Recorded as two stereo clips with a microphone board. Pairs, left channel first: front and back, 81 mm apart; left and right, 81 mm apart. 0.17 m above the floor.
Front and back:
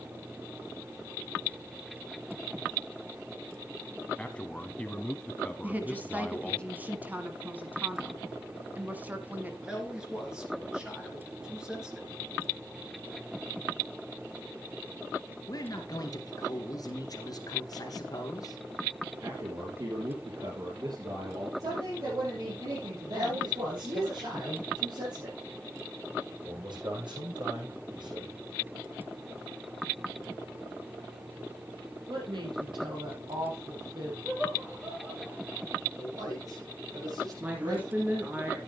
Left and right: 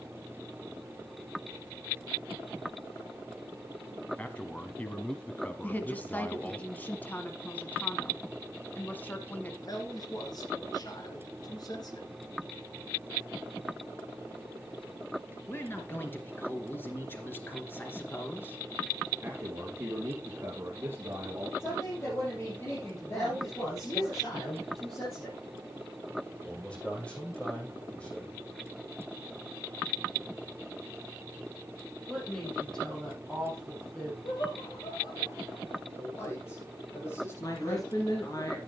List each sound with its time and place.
4.2 s a man speaking: 50° left, 1.0 m
5.6 s a woman speaking: 135° left, 1.2 m
9.6 s a man speaking: 100° left, 3 m
15.5 s a man speaking: 30° left, 3 m
19.2 s a man speaking: 150° right, 3 m
21.6 s a woman speaking: 150° left, 5.5 m
23.1 s a man speaking: 170° left, 6 m
26.4 s a man speaking: 165° left, 8 m
32.1 s a woman speaking: 170° left, 5.5 m
34.2 s laughter: 110° left, 5 m
36.0 s a man speaking: 145° left, 6.5 m
37.4 s a woman speaking: 115° left, 2 m